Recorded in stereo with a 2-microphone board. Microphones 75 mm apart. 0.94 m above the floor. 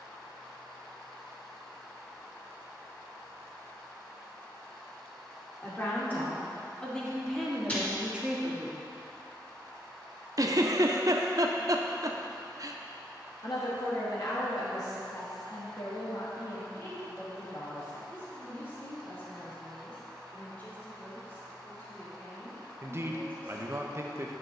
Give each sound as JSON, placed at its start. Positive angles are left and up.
{"t": 5.6, "sound": "a woman speaking", "side_deg": 25, "distance_m": 2.5}
{"t": 7.7, "sound": "a splash", "side_deg": 15, "distance_m": 1.6}
{"t": 10.4, "sound": "a giggle", "side_deg": -50, "distance_m": 0.5}
{"t": 13.4, "sound": "a woman speaking", "side_deg": 60, "distance_m": 1.4}
{"t": 16.7, "sound": "a woman speaking", "side_deg": 40, "distance_m": 3.0}
{"t": 18.1, "sound": "a woman speaking", "side_deg": 25, "distance_m": 2.5}
{"t": 22.8, "sound": "a man speaking", "side_deg": -35, "distance_m": 0.8}